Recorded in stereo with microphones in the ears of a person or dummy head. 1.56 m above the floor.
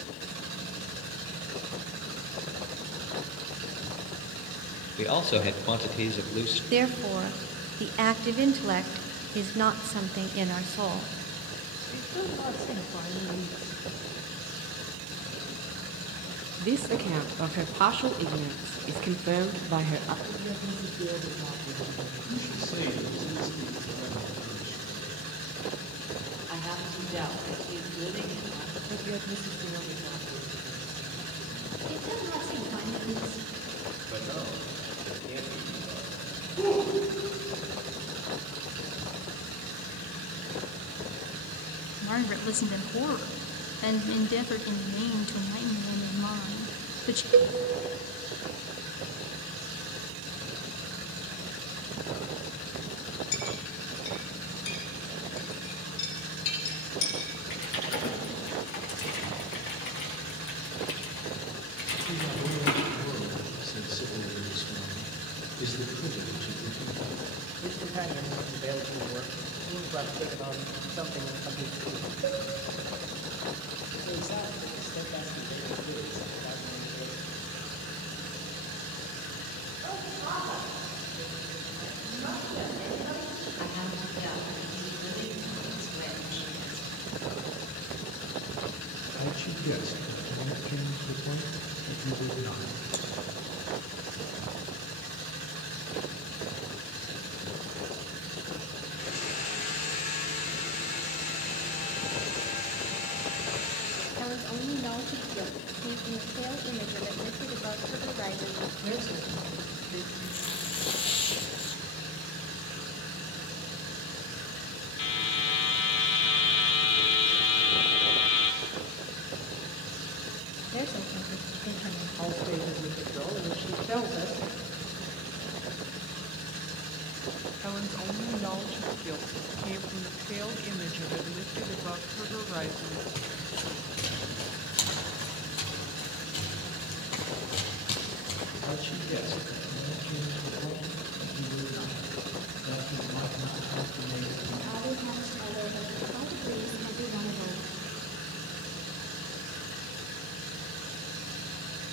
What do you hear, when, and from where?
5.0 s a man speaking: 35° left (ahead or behind), 0.8 m
6.7 s a woman speaking: 50° right (ahead or behind), 0.7 m
11.9 s a woman speaking: 30° left (ahead or behind), 1.2 m
16.6 s a woman speaking: 50° right (ahead or behind), 0.5 m
20.2 s a woman speaking: 35° right (ahead or behind), 1.6 m
22.3 s a man speaking: 20° left (ahead or behind), 4 m
26.5 s a woman speaking: 10° right (ahead or behind), 4 m
28.9 s a woman speaking: 35° right (ahead or behind), 1.3 m
31.9 s a woman speaking: 50° right (ahead or behind), 3.5 m
34.1 s a man speaking: 30° right (ahead or behind), 3.5 m
36.6 s a shout: centre (ahead or behind), 0.8 m
42.0 s a woman speaking: 50° left (ahead or behind), 0.6 m
47.3 s a cowbell: 70° right (ahead or behind), 0.6 m
53.3 s a clink: 80° left, 5 m
57.5 s typing on a keyboard: 55° left (ahead or behind), 2.5 m
62.0 s a man speaking: 20° left (ahead or behind), 2.5 m
67.6 s a man speaking: 20° right (ahead or behind), 1.6 m
72.2 s a cowbell: 60° right (ahead or behind), 1.6 m
74.0 s a man speaking: 45° left (ahead or behind), 1.6 m
79.8 s a woman speaking: 40° right (ahead or behind), 6 m
83.6 s a woman speaking: 50° left (ahead or behind), 6.5 m
89.2 s a man speaking: 60° left (ahead or behind), 1.4 m
92.9 s chewing: 40° left (ahead or behind), 1.9 m
98.9 s a blender: 35° left (ahead or behind), 1.5 m
104.2 s a woman speaking: 10° left (ahead or behind), 1.2 m
108.8 s a woman speaking: 45° right (ahead or behind), 2.5 m
110.2 s tearing paper: 25° left (ahead or behind), 1.3 m
115.0 s a buzzer: 65° left (ahead or behind), 2 m
120.7 s a woman speaking: 25° left (ahead or behind), 0.8 m
122.2 s a woman speaking: centre (ahead or behind), 1.9 m
127.6 s a woman speaking: centre (ahead or behind), 0.7 m
133.2 s running footsteps: 35° left (ahead or behind), 3 m; by 138.5 s 60° left (ahead or behind), 3 m
138.6 s a man speaking: 65° left (ahead or behind), 2.5 m
144.5 s a woman speaking: 50° right (ahead or behind), 4 m
146.1 s a woman speaking: 70° right (ahead or behind), 1.9 m